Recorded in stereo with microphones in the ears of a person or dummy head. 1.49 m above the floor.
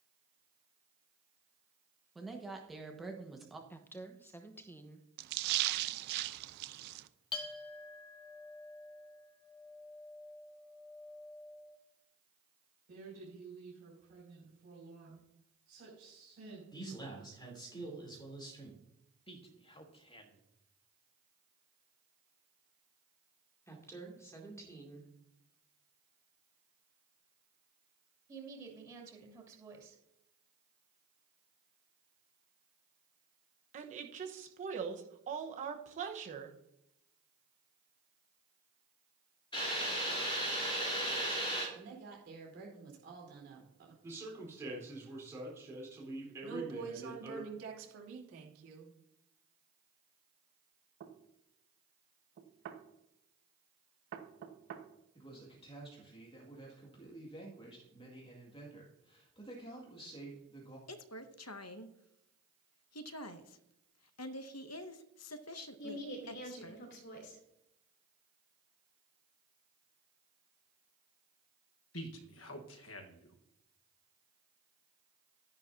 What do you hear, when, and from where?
2.1 s a woman speaking: centre (ahead or behind), 1.3 m
3.7 s a woman speaking: 15° left (ahead or behind), 1.0 m
5.2 s a splash: 55° right (ahead or behind), 0.7 m
7.3 s a clink: 25° left (ahead or behind), 1.1 m
12.9 s a woman speaking: 55° right (ahead or behind), 6 m
16.7 s a man speaking: 20° left (ahead or behind), 3.5 m
19.3 s a man speaking: 25° left (ahead or behind), 1.4 m
23.7 s a woman speaking: 15° left (ahead or behind), 2.5 m
28.3 s a woman speaking: 20° right (ahead or behind), 2.5 m
33.7 s a woman speaking: 40° right (ahead or behind), 1.1 m
39.5 s boiling: 25° left (ahead or behind), 4.5 m
41.7 s a woman speaking: 55° right (ahead or behind), 4 m
44.0 s a man speaking: 15° right (ahead or behind), 4 m
46.4 s a woman speaking: 80° right, 3 m
51.0 s knocking: 60° right (ahead or behind), 1.1 m
55.1 s a man speaking: 25° left (ahead or behind), 2 m
60.9 s a woman speaking: 80° left, 0.8 m
65.8 s a woman speaking: 55° left (ahead or behind), 3 m
71.9 s a man speaking: 75° left (ahead or behind), 1.3 m